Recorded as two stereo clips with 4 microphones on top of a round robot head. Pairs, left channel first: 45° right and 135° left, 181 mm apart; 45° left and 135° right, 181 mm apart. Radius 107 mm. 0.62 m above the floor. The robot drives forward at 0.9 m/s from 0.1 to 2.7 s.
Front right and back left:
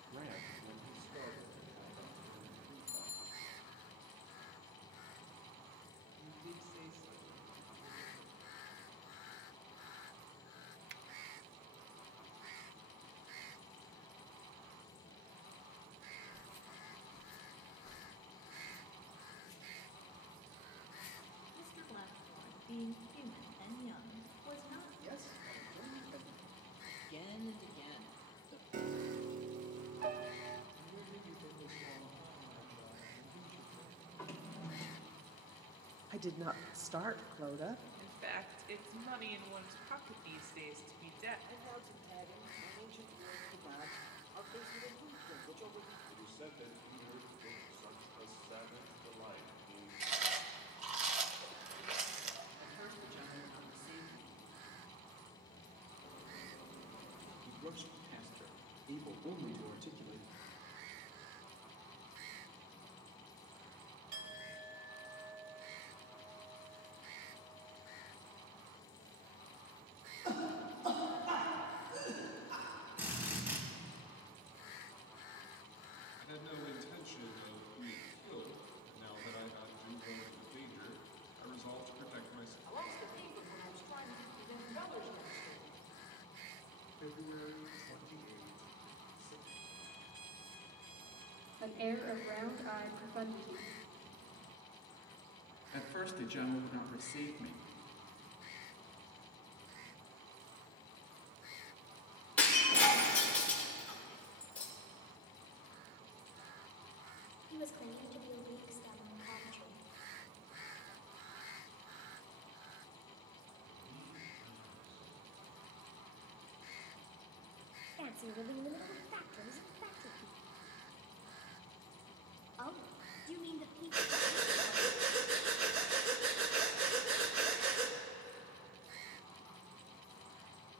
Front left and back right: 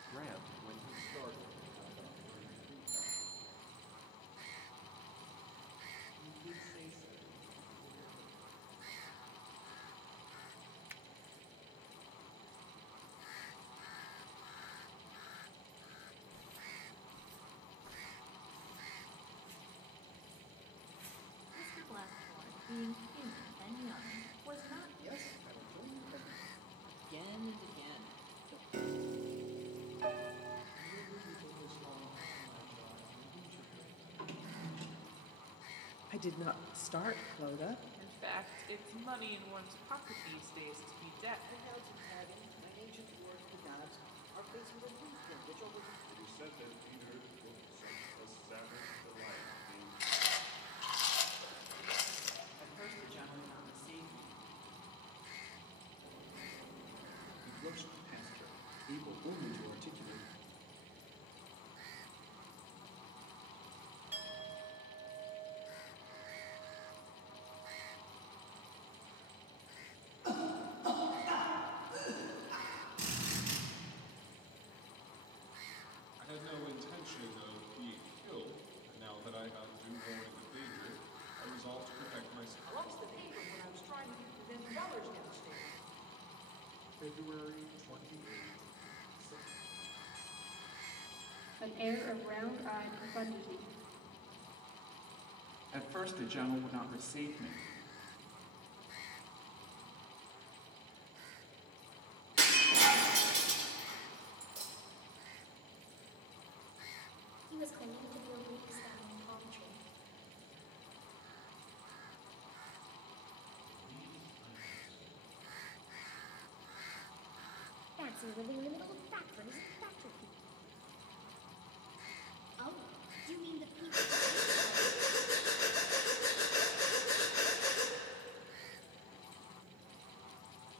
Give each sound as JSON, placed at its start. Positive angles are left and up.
{"t": 0.1, "sound": "a man speaking", "azimuth_deg": 110, "distance_m": 0.8}
{"t": 2.9, "sound": "a bicycle bell", "azimuth_deg": -120, "distance_m": 3.0}
{"t": 6.2, "sound": "a woman speaking", "azimuth_deg": 170, "distance_m": 3.5}
{"t": 10.9, "sound": "a finger snap", "azimuth_deg": 150, "distance_m": 0.6}
{"t": 16.3, "sound": "footsteps", "azimuth_deg": -155, "distance_m": 1.3}
{"t": 21.6, "sound": "a woman speaking", "azimuth_deg": -60, "distance_m": 1.1}
{"t": 25.0, "sound": "a man speaking", "azimuth_deg": 175, "distance_m": 2.0}
{"t": 26.8, "sound": "a woman speaking", "azimuth_deg": -90, "distance_m": 1.1}
{"t": 28.7, "sound": "a piano", "azimuth_deg": 180, "distance_m": 0.6}
{"t": 30.8, "sound": "a man speaking", "azimuth_deg": 165, "distance_m": 6.5}
{"t": 34.0, "sound": "a drawer", "azimuth_deg": -120, "distance_m": 1.6}
{"t": 36.1, "sound": "a woman speaking", "azimuth_deg": 70, "distance_m": 0.7}
{"t": 38.0, "sound": "a woman speaking", "azimuth_deg": 160, "distance_m": 1.1}
{"t": 41.5, "sound": "a man speaking", "azimuth_deg": -175, "distance_m": 2.0}
{"t": 46.1, "sound": "a man speaking", "azimuth_deg": -165, "distance_m": 3.5}
{"t": 50.0, "sound": "chewing", "azimuth_deg": 80, "distance_m": 1.0}
{"t": 52.6, "sound": "a woman speaking", "azimuth_deg": 135, "distance_m": 5.5}
{"t": 56.0, "sound": "writing", "azimuth_deg": -105, "distance_m": 1.7}
{"t": 57.5, "sound": "a man speaking", "azimuth_deg": -160, "distance_m": 2.5}
{"t": 64.1, "sound": "a clink", "azimuth_deg": 145, "distance_m": 4.0}
{"t": 70.2, "sound": "a shout", "azimuth_deg": -175, "distance_m": 5.5}
{"t": 73.0, "sound": "a drill", "azimuth_deg": -150, "distance_m": 4.5}
{"t": 76.2, "sound": "a man speaking", "azimuth_deg": -70, "distance_m": 2.5}
{"t": 82.7, "sound": "a woman speaking", "azimuth_deg": -95, "distance_m": 4.5}
{"t": 87.0, "sound": "a man speaking", "azimuth_deg": -65, "distance_m": 1.4}
{"t": 89.5, "sound": "an alarm clock", "azimuth_deg": 140, "distance_m": 4.0}
{"t": 91.6, "sound": "a woman speaking", "azimuth_deg": 145, "distance_m": 1.9}
{"t": 95.7, "sound": "a woman speaking", "azimuth_deg": -65, "distance_m": 2.0}
{"t": 102.4, "sound": "breaking glass", "azimuth_deg": -130, "distance_m": 7.0}
{"t": 107.5, "sound": "a woman speaking", "azimuth_deg": -95, "distance_m": 2.5}
{"t": 113.7, "sound": "a man speaking", "azimuth_deg": 120, "distance_m": 7.5}
{"t": 118.0, "sound": "a woman speaking", "azimuth_deg": 170, "distance_m": 1.1}
{"t": 122.6, "sound": "a woman speaking", "azimuth_deg": -125, "distance_m": 2.0}
{"t": 123.9, "sound": "breathing", "azimuth_deg": 120, "distance_m": 2.0}